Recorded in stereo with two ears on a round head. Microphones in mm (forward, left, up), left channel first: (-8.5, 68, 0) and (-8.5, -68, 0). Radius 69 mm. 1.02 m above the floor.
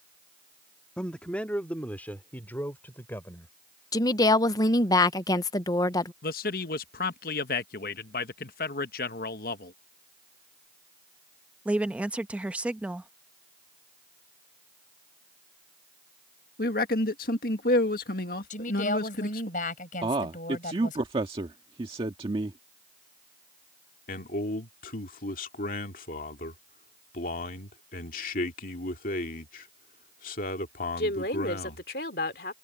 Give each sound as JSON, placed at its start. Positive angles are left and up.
{"t": 1.0, "sound": "a man speaking", "side_deg": 5}
{"t": 3.9, "sound": "a woman speaking", "side_deg": 25}
{"t": 6.2, "sound": "a man speaking", "side_deg": 60}
{"t": 11.7, "sound": "a woman speaking", "side_deg": -10}
{"t": 16.6, "sound": "a man speaking", "side_deg": 65}
{"t": 18.5, "sound": "a woman speaking", "side_deg": 55}
{"t": 20.0, "sound": "a man speaking", "side_deg": -35}
{"t": 24.1, "sound": "a man speaking", "side_deg": 60}
{"t": 31.0, "sound": "a woman speaking", "side_deg": 65}